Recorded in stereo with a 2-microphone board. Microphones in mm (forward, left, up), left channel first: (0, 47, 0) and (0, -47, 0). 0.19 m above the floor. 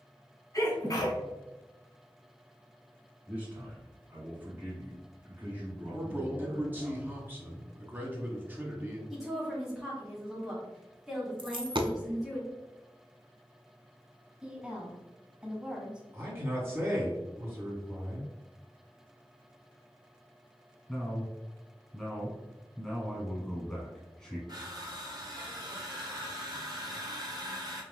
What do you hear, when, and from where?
0.5 s a sneeze: 40° left (ahead or behind), 1.8 m
3.3 s a man speaking: 15° right (ahead or behind), 1.7 m
5.9 s a man speaking: 20° right (ahead or behind), 1.1 m
9.1 s a woman speaking: 5° right (ahead or behind), 1.5 m
11.4 s a dropped coin: 55° right (ahead or behind), 0.5 m
14.4 s a woman speaking: 10° right (ahead or behind), 1.0 m
16.1 s a man speaking: 25° right (ahead or behind), 2 m
20.9 s a man speaking: 5° left (ahead or behind), 1.4 m
24.5 s crushing: 45° right (ahead or behind), 1.0 m